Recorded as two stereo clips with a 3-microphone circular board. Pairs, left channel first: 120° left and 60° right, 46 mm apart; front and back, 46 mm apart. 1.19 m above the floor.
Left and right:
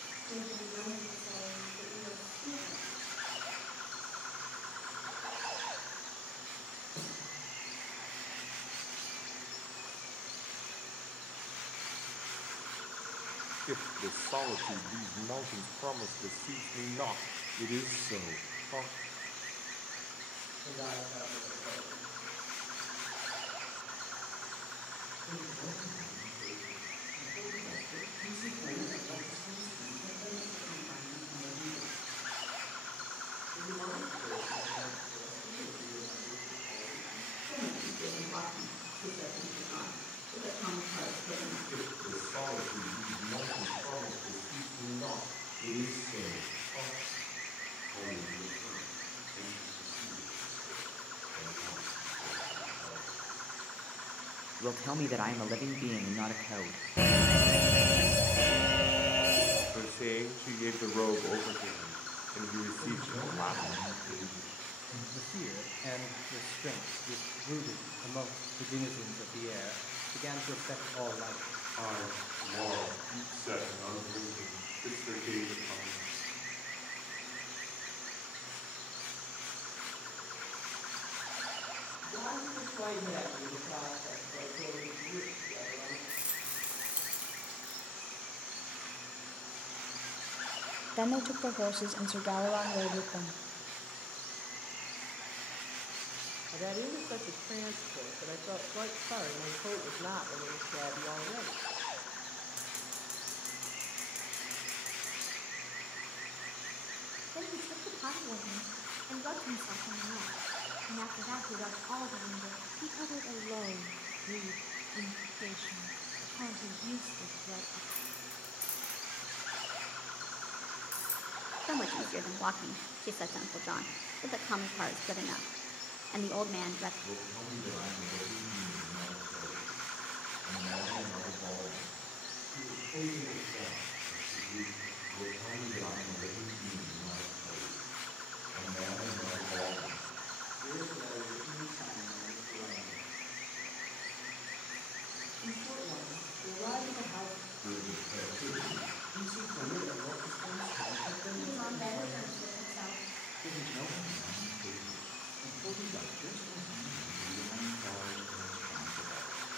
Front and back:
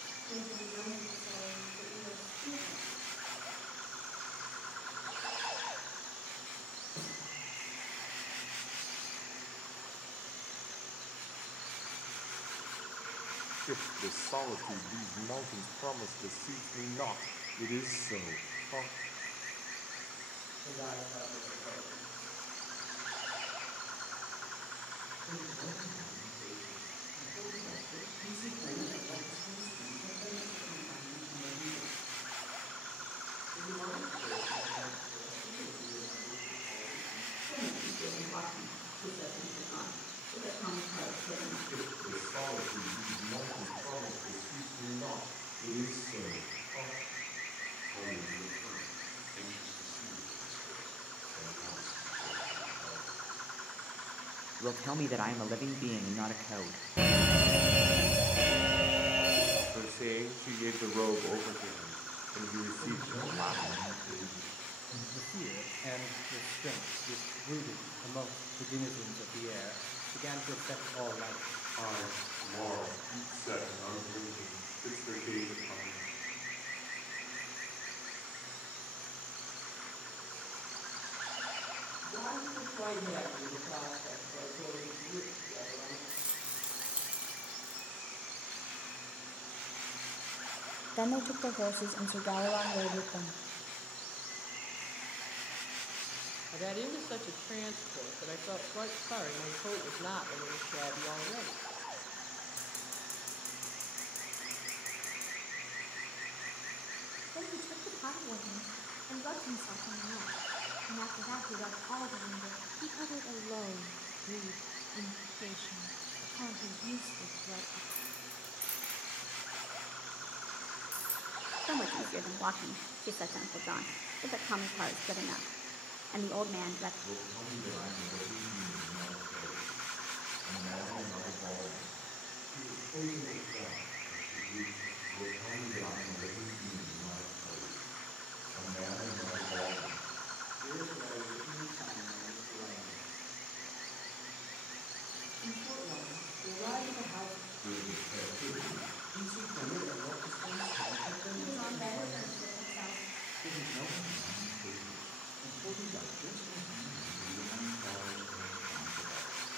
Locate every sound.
0.3 s a woman speaking: 25° left, 6 m; by 2.9 s 10° left, 4.5 m
7.0 s a snare drum: 155° left, 2.5 m
13.7 s a man speaking: 15° right, 0.7 m
20.6 s a man speaking: 50° left, 6.5 m
25.3 s a man speaking: 90° left, 3.5 m
28.2 s a man speaking: 40° left, 8 m
33.5 s a man speaking: 110° left, 3 m
37.5 s a woman speaking: 20° left, 7.5 m
41.7 s a man speaking: 155° left, 4 m
47.9 s a man speaking: 100° left, 3 m
54.6 s a man speaking: 115° right, 0.6 m
57.0 s a fire alarm: 130° left, 2.0 m
59.7 s a man speaking: 155° left, 0.8 m
62.8 s a man speaking: 20° left, 4 m
65.1 s a man speaking: 50° left, 1.0 m
71.8 s a man speaking: straight ahead, 3 m
82.0 s a woman speaking: 70° left, 6.5 m
86.1 s a rattle: 115° right, 1.2 m
91.0 s a woman speaking: 15° left, 0.6 m
96.5 s a woman speaking: 80° right, 0.8 m
102.6 s scissors: 15° left, 5 m
107.3 s a woman speaking: 10° right, 0.9 m
112.8 s a woman speaking: 55° right, 0.6 m
117.9 s keys jangling: 145° left, 2.5 m
121.7 s a woman speaking: 165° right, 0.7 m
127.0 s a man speaking: straight behind, 4.5 m
132.5 s a man speaking: 80° left, 4.5 m
135.1 s a man speaking: 75° left, 8 m
140.6 s a man speaking: 130° left, 3 m
145.4 s a woman speaking: 140° left, 2.5 m
147.6 s a man speaking: 55° left, 8 m
149.1 s a man speaking: 60° left, 5 m
151.3 s a woman speaking: 65° left, 7.5 m
153.4 s a man speaking: 170° left, 2 m